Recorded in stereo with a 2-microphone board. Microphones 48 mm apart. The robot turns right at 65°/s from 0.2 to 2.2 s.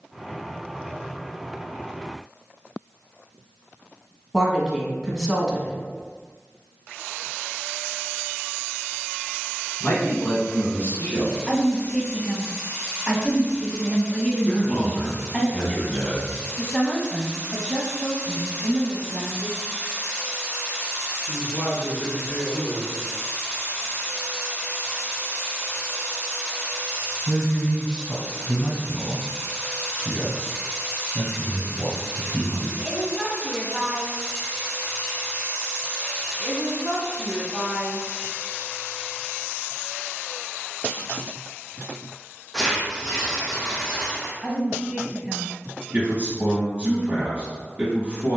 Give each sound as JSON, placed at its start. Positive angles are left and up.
{"t": 4.3, "sound": "a woman speaking", "side_deg": -10, "distance_m": 1.3}
{"t": 9.8, "sound": "a man speaking", "side_deg": 35, "distance_m": 1.9}
{"t": 11.5, "sound": "a woman speaking", "side_deg": -5, "distance_m": 1.4}
{"t": 14.4, "sound": "a man speaking", "side_deg": 25, "distance_m": 1.3}
{"t": 16.6, "sound": "a woman speaking", "side_deg": 15, "distance_m": 1.2}
{"t": 21.3, "sound": "a man speaking", "side_deg": 30, "distance_m": 1.7}
{"t": 27.3, "sound": "a man speaking", "side_deg": 10, "distance_m": 1.2}
{"t": 32.8, "sound": "a woman speaking", "side_deg": -30, "distance_m": 1.1}
{"t": 36.4, "sound": "a woman speaking", "side_deg": -15, "distance_m": 1.4}
{"t": 42.5, "sound": "tearing paper", "side_deg": 10, "distance_m": 1.6}
{"t": 44.4, "sound": "a woman speaking", "side_deg": -20, "distance_m": 1.2}
{"t": 45.9, "sound": "a man speaking", "side_deg": -20, "distance_m": 1.5}